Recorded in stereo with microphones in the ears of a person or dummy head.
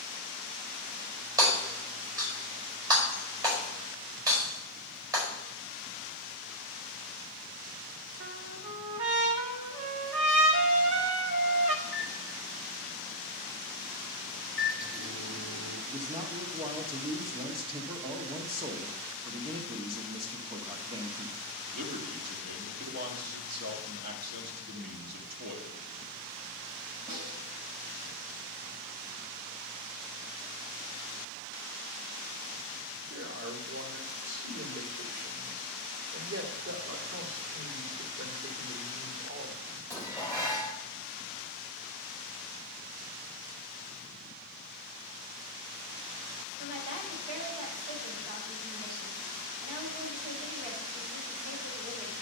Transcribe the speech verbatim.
It is not worthwhile to lose one's temper or one's soul for the iniquities of Mister Pocock Vancouver. Liberty to him it launches itself in access to the means of toil. There are wants and vacations, and yet there are constant means of benefiting the needs of all. My bag is barely that thick with doctors and missions, and I was going to take any rest to see the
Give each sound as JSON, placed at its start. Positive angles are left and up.
{"t": 1.4, "sound": "hammering", "side_deg": -20, "distance_m": 5.0}
{"t": 8.2, "sound": "a trumpet", "side_deg": -40, "distance_m": 1.4}
{"t": 11.8, "sound": "a microwave", "side_deg": 5, "distance_m": 2.0}
{"t": 15.9, "sound": "a man speaking", "side_deg": -30, "distance_m": 1.2}
{"t": 21.7, "sound": "a man speaking", "side_deg": -45, "distance_m": 2.0}
{"t": 27.1, "sound": "a snare drum", "side_deg": -40, "distance_m": 4.0}
{"t": 33.1, "sound": "a man speaking", "side_deg": -70, "distance_m": 3.0}
{"t": 39.9, "sound": "dishes clattering", "side_deg": -10, "distance_m": 2.5}
{"t": 46.6, "sound": "a woman speaking", "side_deg": -30, "distance_m": 3.5}